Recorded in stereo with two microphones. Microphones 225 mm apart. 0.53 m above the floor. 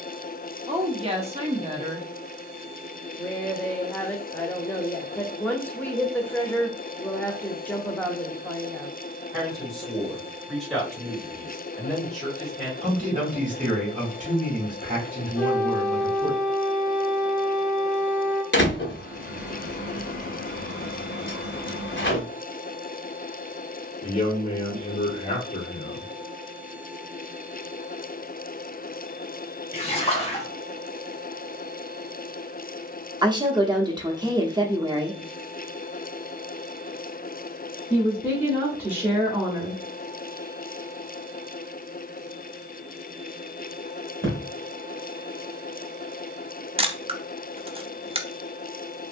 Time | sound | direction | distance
0.7 | a woman speaking | 25° right (ahead or behind) | 0.8 m
3.2 | a woman speaking | 5° left (ahead or behind) | 0.7 m
9.3 | a man speaking | centre (ahead or behind) | 1.7 m
12.8 | a man speaking | 35° right (ahead or behind) | 1.7 m
15.4 | a flute | 5° left (ahead or behind) | 1.5 m
18.5 | a door slam | 55° left (ahead or behind) | 1.0 m
24.0 | a man speaking | 30° left (ahead or behind) | 0.7 m
29.7 | a splash | 25° left (ahead or behind) | 1.1 m
33.2 | a woman speaking | 20° right (ahead or behind) | 0.8 m
37.9 | a woman speaking | 10° right (ahead or behind) | 1.1 m
44.2 | a thud | 60° right (ahead or behind) | 0.9 m
46.8 | a camera shutter | 25° right (ahead or behind) | 0.5 m